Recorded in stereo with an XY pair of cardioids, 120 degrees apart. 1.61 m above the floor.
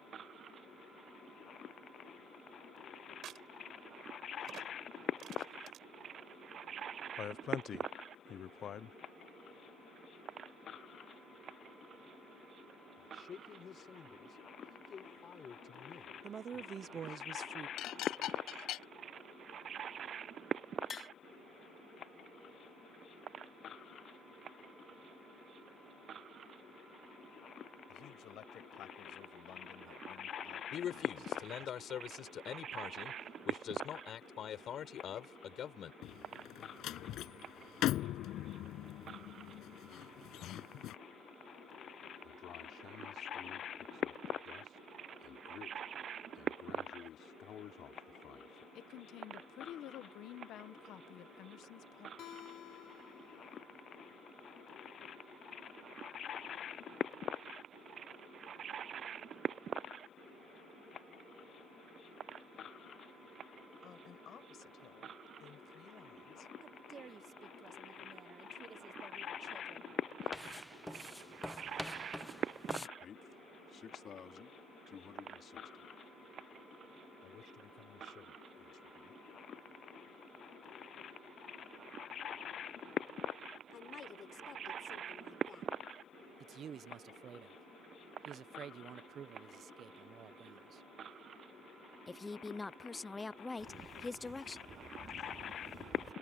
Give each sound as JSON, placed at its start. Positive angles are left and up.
{"t": 3.2, "sound": "a crack", "azimuth_deg": -65}
{"t": 7.2, "sound": "a man speaking", "azimuth_deg": 50}
{"t": 13.0, "sound": "a man speaking", "azimuth_deg": 40}
{"t": 16.2, "sound": "a woman speaking", "azimuth_deg": -40}
{"t": 17.8, "sound": "dishes clattering", "azimuth_deg": 70}
{"t": 20.9, "sound": "tapping", "azimuth_deg": 30}
{"t": 27.9, "sound": "a man speaking", "azimuth_deg": 65}
{"t": 30.7, "sound": "a man speaking", "azimuth_deg": 50}
{"t": 36.0, "sound": "a door slam", "azimuth_deg": 65}
{"t": 42.2, "sound": "a man speaking", "azimuth_deg": 60}
{"t": 48.8, "sound": "a woman speaking", "azimuth_deg": 70}
{"t": 52.2, "sound": "a guitar", "azimuth_deg": 65}
{"t": 63.8, "sound": "a woman speaking", "azimuth_deg": 50}
{"t": 66.6, "sound": "a woman speaking", "azimuth_deg": -40}
{"t": 70.3, "sound": "writing", "azimuth_deg": 5}
{"t": 73.0, "sound": "a man speaking", "azimuth_deg": 45}
{"t": 77.2, "sound": "a man speaking", "azimuth_deg": 55}
{"t": 83.7, "sound": "a woman speaking", "azimuth_deg": 45}
{"t": 86.4, "sound": "a man speaking", "azimuth_deg": -55}
{"t": 92.1, "sound": "a woman speaking", "azimuth_deg": 15}
{"t": 93.6, "sound": "a camera shutter", "azimuth_deg": -40}